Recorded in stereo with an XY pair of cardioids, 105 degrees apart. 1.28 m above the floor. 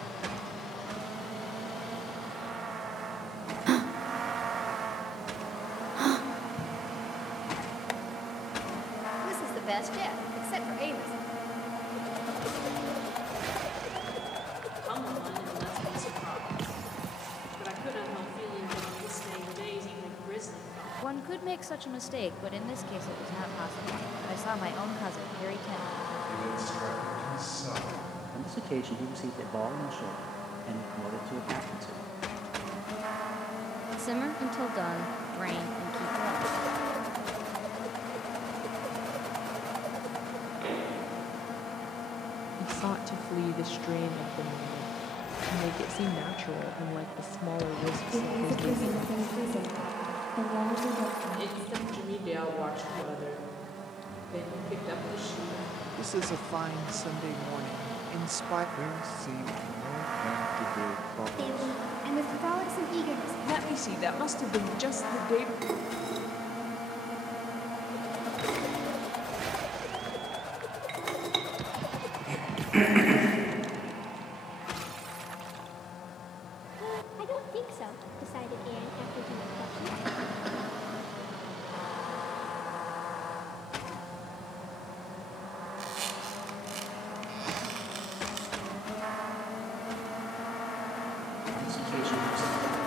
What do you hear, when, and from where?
3.7 s a gasp: 60° right, 0.6 m
6.6 s a thud: 15° left, 4 m
7.9 s tapping: 40° left, 0.7 m
9.2 s a woman speaking: 10° right, 1.8 m
14.8 s a woman speaking: 15° left, 5 m
21.0 s a woman speaking: 45° left, 0.6 m
26.3 s a man speaking: 25° left, 7 m
28.3 s a man speaking: 30° right, 1.1 m
34.0 s a woman speaking: 20° right, 0.6 m
40.6 s a pop: 55° right, 5.5 m
42.6 s a woman speaking: 70° left, 0.7 m
48.1 s a woman speaking: 10° right, 3 m
51.2 s a woman speaking: 10° right, 3.5 m
56.0 s a woman speaking: 60° right, 0.5 m
58.8 s a man speaking: 35° right, 0.9 m
61.4 s a woman speaking: 35° right, 3 m
63.5 s a woman speaking: 45° left, 1.6 m
65.6 s dishes clattering: 45° right, 2.5 m
72.3 s throat clearing: 25° right, 5 m
76.8 s a woman speaking: 55° left, 1.1 m
80.0 s a cough: 15° right, 1.8 m
85.7 s a squeak: 70° right, 2.5 m
91.5 s a man speaking: 60° right, 7 m